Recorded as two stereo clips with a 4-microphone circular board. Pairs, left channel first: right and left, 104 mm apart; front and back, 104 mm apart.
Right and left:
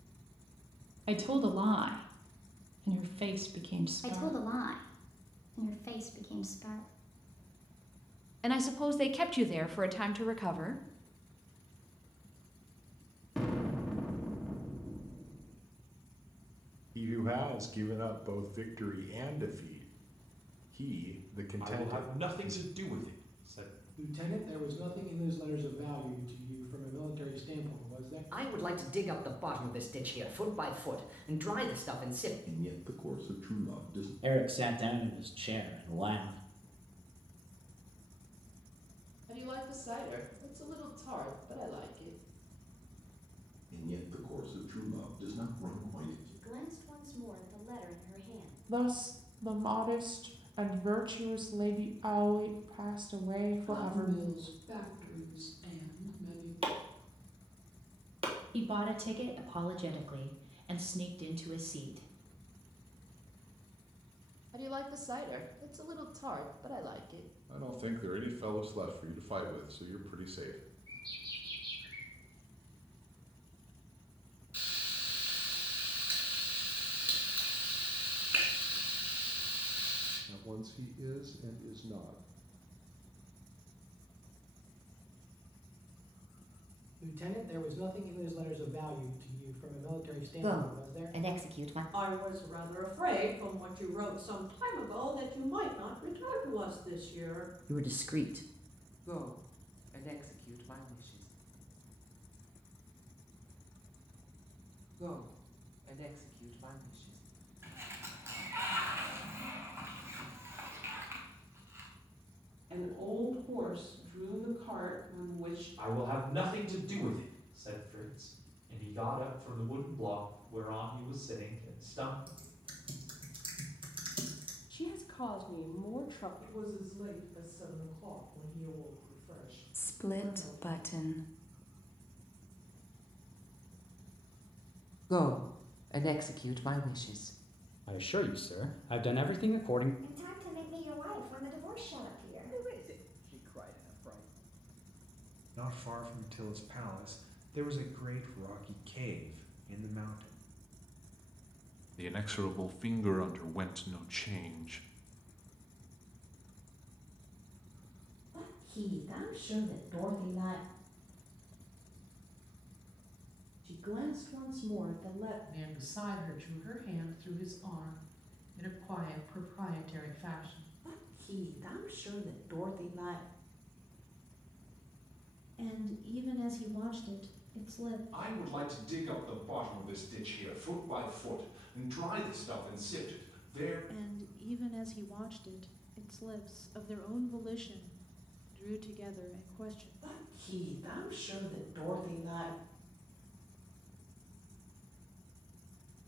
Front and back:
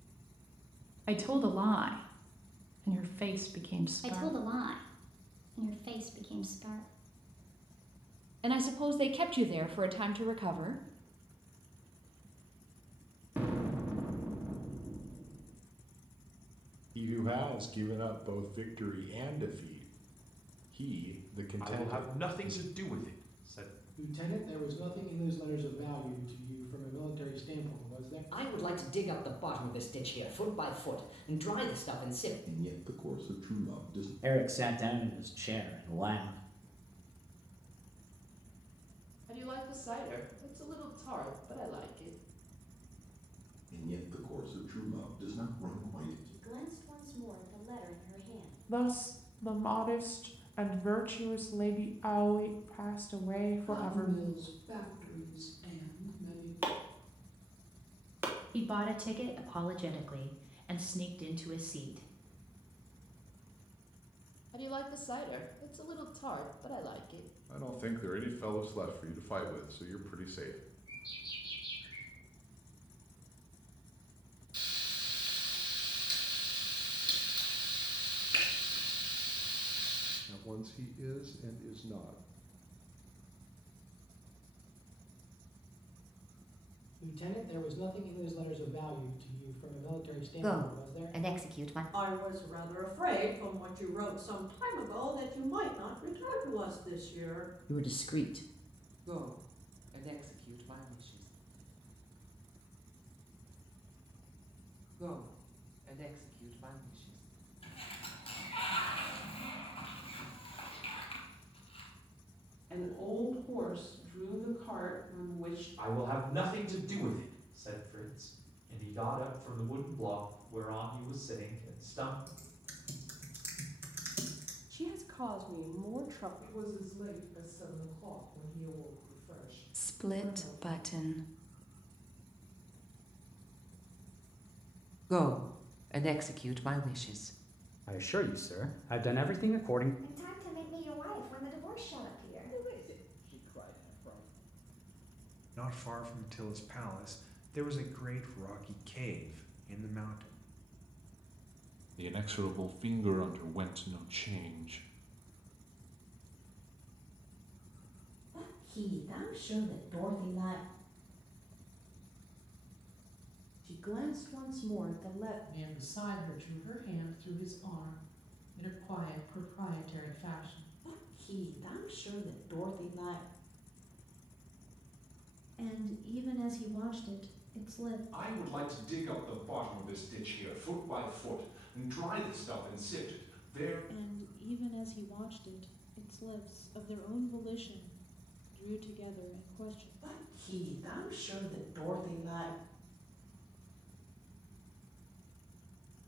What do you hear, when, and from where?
1.1 s a woman speaking: 110° left, 0.8 m
4.0 s a woman speaking: 150° right, 0.9 m
8.4 s a woman speaking: straight behind, 0.6 m
13.4 s an explosion: straight behind, 1.1 m
16.9 s a man speaking: 145° left, 0.9 m
21.6 s a man speaking: 80° left, 1.1 m
24.0 s a man speaking: 45° left, 2 m
28.3 s a man speaking: 15° left, 1.2 m
32.5 s a man speaking: 155° left, 0.8 m
34.2 s a man speaking: 120° left, 1.0 m
39.3 s a woman speaking: 105° left, 2.5 m
43.7 s a man speaking: 100° left, 2.5 m
46.2 s a woman speaking: 145° left, 1.9 m
48.7 s a woman speaking: 70° left, 0.8 m
53.7 s a woman speaking: 125° left, 3.5 m
56.6 s chopping: 110° left, 1.2 m
58.5 s a woman speaking: 105° left, 1.4 m
64.5 s a woman speaking: 40° left, 0.9 m
67.5 s a man speaking: 75° left, 1.0 m
70.9 s a bird: 50° left, 2 m
74.5 s frying: 155° left, 2.5 m
80.3 s a man speaking: 105° left, 0.5 m
87.0 s a man speaking: 20° left, 1.5 m
90.4 s a woman speaking: 95° left, 0.9 m
91.9 s a woman speaking: 130° left, 2.5 m
97.7 s a man speaking: 20° left, 0.5 m
99.1 s a woman speaking: 160° right, 0.8 m
105.0 s a woman speaking: 105° left, 1.8 m
107.6 s a sliding door: 25° left, 1.0 m
112.7 s a woman speaking: 80° left, 3 m
115.8 s a man speaking: 120° left, 3.5 m
122.3 s typing on a keyboard: 115° left, 1.2 m
124.7 s a woman speaking: 130° right, 0.7 m
126.4 s a woman speaking: 130° left, 2.5 m
129.7 s a woman speaking: 80° right, 0.5 m
135.1 s a woman speaking: 90° right, 0.6 m
137.9 s a man speaking: 60° right, 0.6 m
140.0 s a woman speaking: 60° left, 1.4 m
142.5 s a man speaking: 15° left, 0.6 m
145.6 s a man speaking: 90° left, 0.9 m
152.0 s a man speaking: 175° right, 0.6 m
158.3 s a woman speaking: 145° left, 2 m
163.6 s a woman speaking: 85° left, 1.0 m
165.4 s a woman speaking: 10° left, 1.7 m
170.8 s a woman speaking: 20° left, 1.4 m
175.6 s a woman speaking: 95° left, 2 m
178.1 s a man speaking: 105° left, 3.5 m
183.9 s a woman speaking: 5° right, 0.6 m
190.0 s a woman speaking: 135° left, 3 m